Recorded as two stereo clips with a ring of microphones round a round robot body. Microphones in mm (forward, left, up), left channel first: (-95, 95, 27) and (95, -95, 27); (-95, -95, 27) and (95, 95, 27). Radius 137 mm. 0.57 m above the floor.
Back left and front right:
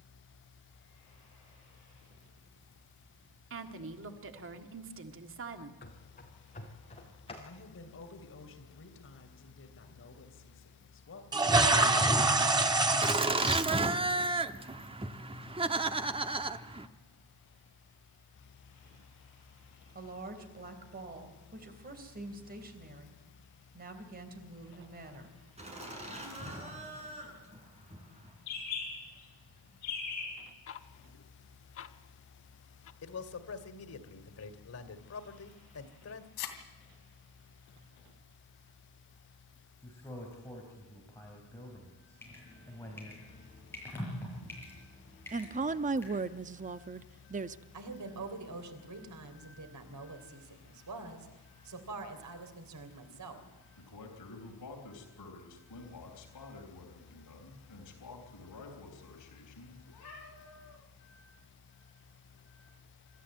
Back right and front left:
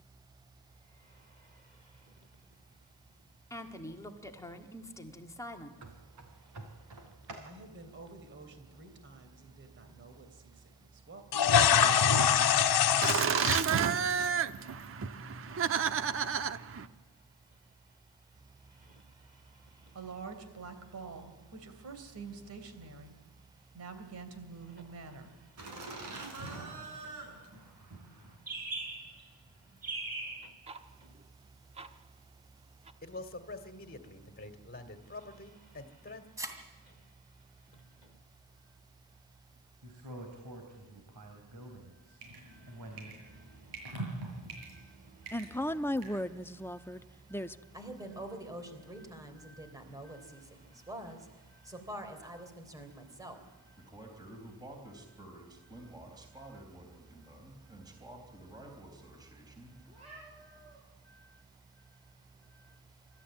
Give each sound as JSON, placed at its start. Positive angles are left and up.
{"t": 3.5, "sound": "a woman speaking", "azimuth_deg": -60, "distance_m": 1.7}
{"t": 5.8, "sound": "running footsteps", "azimuth_deg": 80, "distance_m": 3.5}
{"t": 7.5, "sound": "a woman speaking", "azimuth_deg": 90, "distance_m": 3.0}
{"t": 11.3, "sound": "a toilet flushing", "azimuth_deg": -120, "distance_m": 1.4}
{"t": 13.0, "sound": "laughter", "azimuth_deg": 20, "distance_m": 1.0}
{"t": 19.9, "sound": "a woman speaking", "azimuth_deg": 10, "distance_m": 3.0}
{"t": 25.6, "sound": "laughter", "azimuth_deg": 25, "distance_m": 7.5}
{"t": 28.5, "sound": "a bird", "azimuth_deg": 105, "distance_m": 10.0}
{"t": 30.7, "sound": "ticking", "azimuth_deg": 110, "distance_m": 1.0}
{"t": 33.0, "sound": "a man speaking", "azimuth_deg": 170, "distance_m": 1.8}
{"t": 36.4, "sound": "a thud", "azimuth_deg": 125, "distance_m": 2.5}
{"t": 39.8, "sound": "a man speaking", "azimuth_deg": 55, "distance_m": 3.5}
{"t": 42.2, "sound": "dripping", "azimuth_deg": 55, "distance_m": 7.0}
{"t": 45.3, "sound": "a woman speaking", "azimuth_deg": -60, "distance_m": 0.6}
{"t": 47.7, "sound": "a woman speaking", "azimuth_deg": -30, "distance_m": 3.0}
{"t": 53.8, "sound": "a man speaking", "azimuth_deg": 120, "distance_m": 3.5}
{"t": 59.9, "sound": "a cat meowing", "azimuth_deg": 115, "distance_m": 6.5}